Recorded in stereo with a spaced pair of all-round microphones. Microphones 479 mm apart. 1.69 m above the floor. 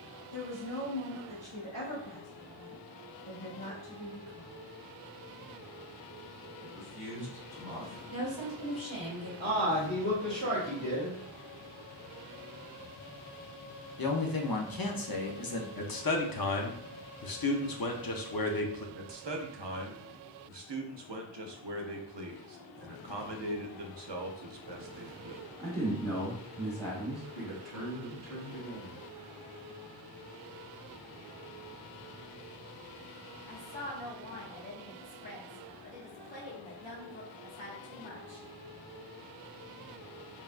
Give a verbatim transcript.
There was no moment that she had ever passed before that had not to be recalled. It refused to love. No sentiment of shame. Ah, he looked a shark, he did. The only thing one can't say is that at study time, the students went just where they pleased. At study time, the students went just where they pleased and accommodated themselves as best they could. I didn't know, Miss Adams. We have turned and turned again. I saw no wine at any of the spreads, but it is plain that young Brooke has had too much.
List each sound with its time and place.
0.3 s a woman speaking: 80° left, 1.8 m
6.6 s a man speaking: 50° left (ahead or behind), 1.4 m
8.1 s a woman speaking: 75° left (ahead or behind), 1.7 m
9.4 s a man speaking: 70° left (ahead or behind), 1.3 m
14.0 s a man speaking: 50° left (ahead or behind), 0.5 m
15.8 s a man speaking: 50° left (ahead or behind), 0.5 m
18.9 s a man speaking: 60° right (ahead or behind), 0.6 m
25.6 s a man speaking: 5° left (ahead or behind), 1.1 m
27.3 s a man speaking: 50° left (ahead or behind), 1.8 m
33.5 s a woman speaking: 65° left (ahead or behind), 1.3 m